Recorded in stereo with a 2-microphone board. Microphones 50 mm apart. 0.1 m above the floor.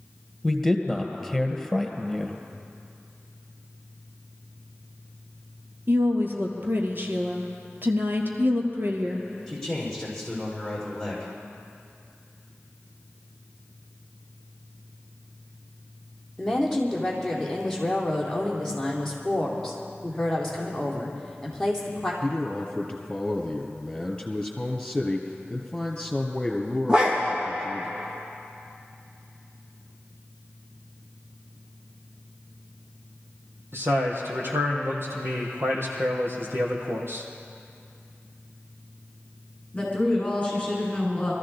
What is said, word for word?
We did not care to frighten you. You always look pretty, Sheila. Tonight, you look prettier. She changed and stood on her other leg. The managing director of the English Railroad owning this line was Forbes, who heard I was coming over, and placed the quack... Peter offered to follow the young man to his home city and find some way to lure him. Besides, to return looks to me quite as perilous as the other course. That through it all she should have known love.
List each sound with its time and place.
0.4 s a man speaking: centre (ahead or behind), 1.7 m
5.9 s a woman speaking: 50° right (ahead or behind), 2.5 m
9.5 s a man speaking: 10° left (ahead or behind), 6.5 m
16.4 s a woman speaking: 10° left (ahead or behind), 3.5 m
22.2 s a man speaking: 10° left (ahead or behind), 1.5 m
26.9 s a dog barking: 15° right (ahead or behind), 4 m
33.7 s a man speaking: 65° right (ahead or behind), 3.5 m
39.7 s a woman speaking: 25° left (ahead or behind), 7.5 m